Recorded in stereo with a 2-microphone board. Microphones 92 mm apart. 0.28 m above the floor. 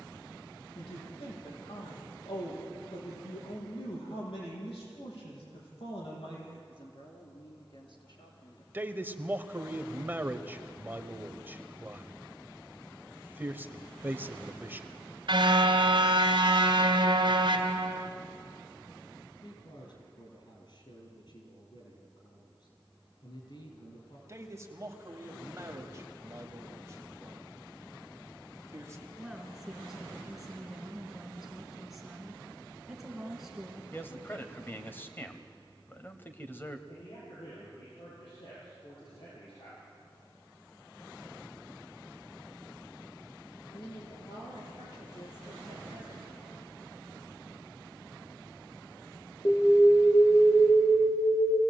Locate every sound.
0.8 s a man speaking: 85° left, 8 m
6.7 s a woman speaking: 65° left (ahead or behind), 4 m
8.7 s a man speaking: 20° right (ahead or behind), 1.0 m
15.3 s a car horn: 65° right (ahead or behind), 2.5 m
19.4 s a man speaking: 60° left (ahead or behind), 6 m
24.3 s a man speaking: 35° right (ahead or behind), 1.9 m
29.2 s a woman speaking: centre (ahead or behind), 3.5 m
33.9 s a man speaking: 25° left (ahead or behind), 1.4 m
36.9 s a man speaking: 75° left (ahead or behind), 9.5 m
43.7 s a woman speaking: 75° left (ahead or behind), 6.5 m
49.5 s an alarm: 45° left (ahead or behind), 6 m